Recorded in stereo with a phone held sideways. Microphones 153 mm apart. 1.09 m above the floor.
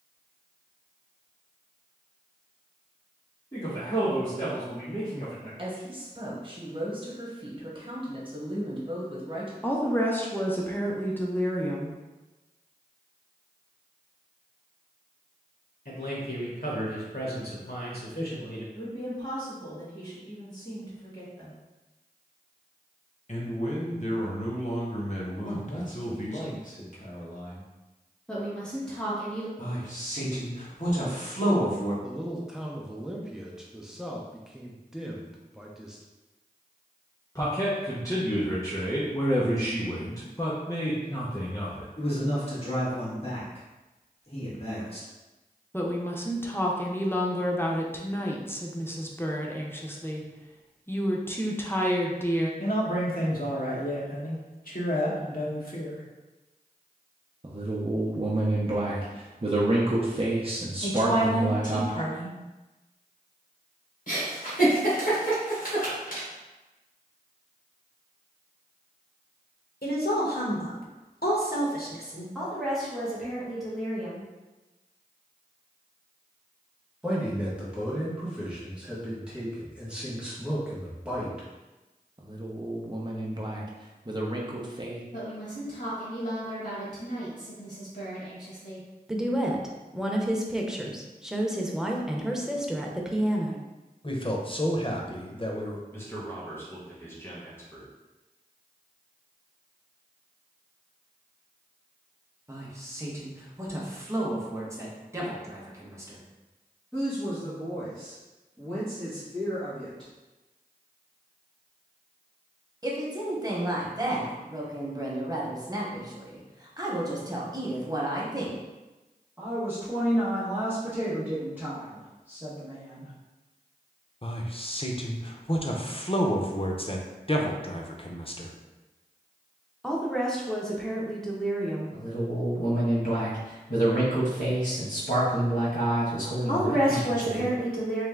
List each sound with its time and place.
3.5 s a man speaking: 25° left (ahead or behind), 1.6 m
5.6 s a woman speaking: 35° right (ahead or behind), 1.0 m
9.6 s a woman speaking: 15° left (ahead or behind), 0.6 m
15.8 s a man speaking: 80° left, 0.9 m
18.8 s a woman speaking: 25° left (ahead or behind), 1.6 m
23.3 s a man speaking: 50° left (ahead or behind), 0.9 m
25.4 s a man speaking: 60° left (ahead or behind), 1.2 m
28.3 s a woman speaking: 5° left (ahead or behind), 1.4 m
29.6 s a man speaking: 55° left (ahead or behind), 1.7 m
32.0 s a man speaking: 5° right (ahead or behind), 0.5 m
37.4 s a man speaking: 20° left (ahead or behind), 0.7 m
42.0 s a man speaking: 40° left (ahead or behind), 1.4 m
45.7 s a woman speaking: 15° left (ahead or behind), 0.5 m
52.6 s a man speaking: 70° left (ahead or behind), 1.0 m
57.4 s a man speaking: 40° right (ahead or behind), 0.5 m
60.8 s a woman speaking: 50° left (ahead or behind), 0.6 m
64.1 s a giggle: 65° left (ahead or behind), 1.5 m
69.8 s a woman speaking: 80° left, 1.0 m
72.3 s a woman speaking: centre (ahead or behind), 1.3 m
77.0 s a man speaking: 5° right (ahead or behind), 1.4 m
82.2 s a man speaking: 30° right (ahead or behind), 0.7 m
85.1 s a woman speaking: 75° left (ahead or behind), 1.4 m
89.1 s a woman speaking: 5° right (ahead or behind), 0.5 m
94.0 s a man speaking: 35° left (ahead or behind), 0.6 m
95.9 s a man speaking: 15° left (ahead or behind), 1.2 m
102.5 s a man speaking: 15° right (ahead or behind), 1.0 m
106.9 s a woman speaking: 5° left (ahead or behind), 1.5 m
112.8 s a woman speaking: 25° right (ahead or behind), 0.9 m
119.4 s a woman speaking: 15° right (ahead or behind), 1.5 m
124.2 s a man speaking: 35° left (ahead or behind), 0.5 m
129.8 s a woman speaking: 5° left (ahead or behind), 0.6 m
131.9 s a man speaking: 80° left, 1.3 m
136.5 s a woman speaking: 70° left (ahead or behind), 1.2 m